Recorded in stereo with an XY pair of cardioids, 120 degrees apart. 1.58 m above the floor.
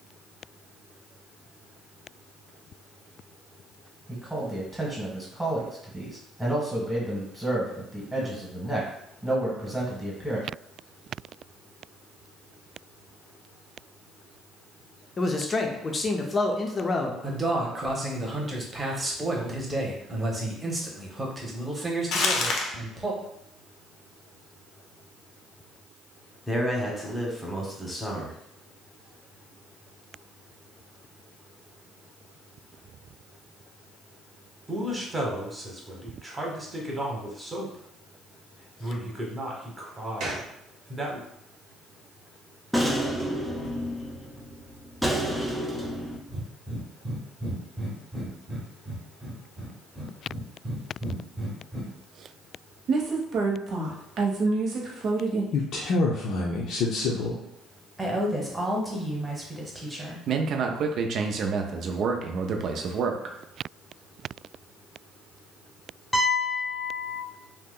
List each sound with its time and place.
4.1 s a man speaking: 5° right, 1.1 m
15.2 s a man speaking: 30° left, 0.6 m
17.2 s a man speaking: 15° right, 1.0 m
22.1 s crumpling: 65° left, 0.6 m
26.5 s a man speaking: 10° left, 1.0 m
34.7 s a man speaking: 15° right, 1.0 m
40.2 s a gunshot: 70° right, 0.9 m
42.7 s a rattle: straight ahead, 0.5 m
46.3 s breathing: 15° right, 0.9 m
52.9 s a woman speaking: 55° right, 0.9 m
55.5 s a man speaking: 60° left, 0.6 m
58.0 s a woman speaking: 10° right, 1.0 m
60.3 s a man speaking: 55° right, 0.5 m
66.1 s a piano: straight ahead, 0.9 m